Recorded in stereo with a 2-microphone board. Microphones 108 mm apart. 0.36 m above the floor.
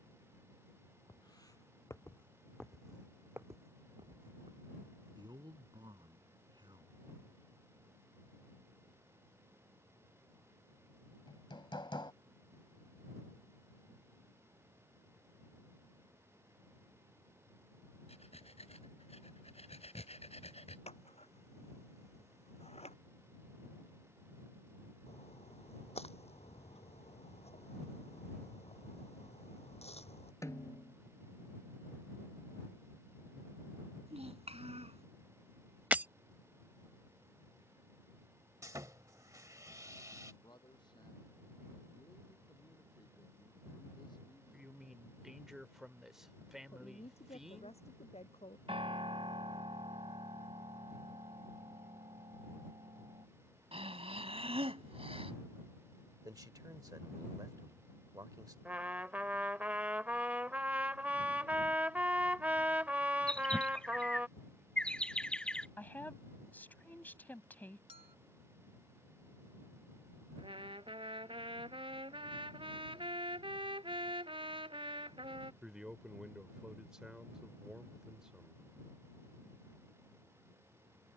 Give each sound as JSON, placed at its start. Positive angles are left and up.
{"t": 1.1, "sound": "footsteps", "side_deg": 40}
{"t": 5.2, "sound": "a man speaking", "side_deg": -45}
{"t": 11.3, "sound": "hammering", "side_deg": 50}
{"t": 18.1, "sound": "breathing", "side_deg": 75}
{"t": 20.9, "sound": "scissors", "side_deg": 80}
{"t": 25.1, "sound": "a splash", "side_deg": 75}
{"t": 30.4, "sound": "a snare drum", "side_deg": 30}
{"t": 34.1, "sound": "a child speaking", "side_deg": -75}
{"t": 35.9, "sound": "breaking glass", "side_deg": -15}
{"t": 38.6, "sound": "sawing", "side_deg": -30}
{"t": 40.4, "sound": "a man speaking", "side_deg": 45}
{"t": 44.5, "sound": "a man speaking", "side_deg": -5}
{"t": 46.7, "sound": "a woman speaking", "side_deg": 80}
{"t": 48.7, "sound": "a piano", "side_deg": -60}
{"t": 53.7, "sound": "breathing", "side_deg": -65}
{"t": 56.2, "sound": "a man speaking", "side_deg": -35}
{"t": 58.6, "sound": "a trumpet", "side_deg": -15}
{"t": 63.3, "sound": "a bird", "side_deg": 10}
{"t": 65.8, "sound": "a woman speaking", "side_deg": 15}
{"t": 67.9, "sound": "a clink", "side_deg": -65}
{"t": 70.4, "sound": "a trumpet", "side_deg": -55}
{"t": 75.6, "sound": "a man speaking", "side_deg": -5}